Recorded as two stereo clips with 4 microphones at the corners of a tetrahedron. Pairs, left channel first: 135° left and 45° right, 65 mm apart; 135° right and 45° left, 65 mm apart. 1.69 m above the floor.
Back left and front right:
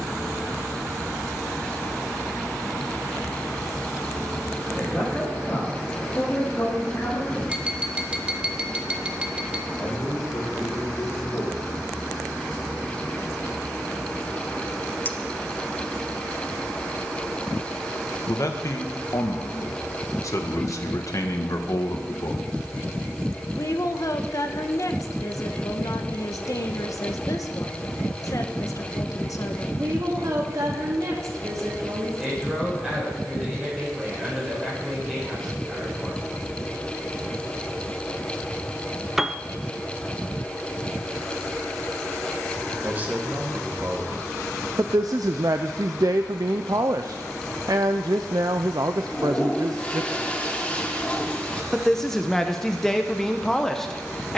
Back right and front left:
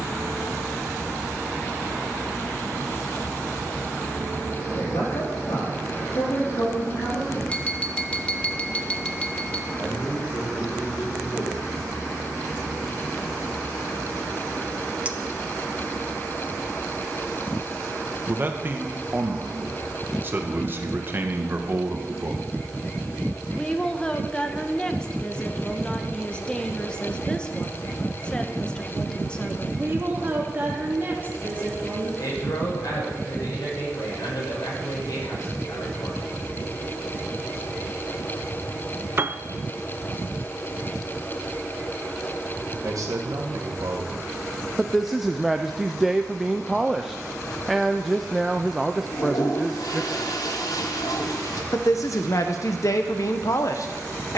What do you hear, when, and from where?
4.7 s a man speaking: 145° right, 3 m; by 7.6 s 165° right, 4 m
7.5 s tapping: 95° right, 1.3 m
9.8 s a man speaking: 175° right, 4.5 m
15.1 s a clink: 95° left, 0.7 m
18.3 s a man speaking: 100° left, 1.4 m
23.6 s a woman speaking: 155° left, 1.1 m
29.8 s a woman speaking: 15° right, 3 m
32.2 s a man speaking: 125° right, 7.5 m
39.2 s a piano: 35° left, 0.6 m
42.8 s a man speaking: 20° left, 2 m
44.8 s a man speaking: 40° right, 0.6 m
49.0 s a toilet flushing: 155° right, 1.3 m
51.7 s a man speaking: 145° right, 0.9 m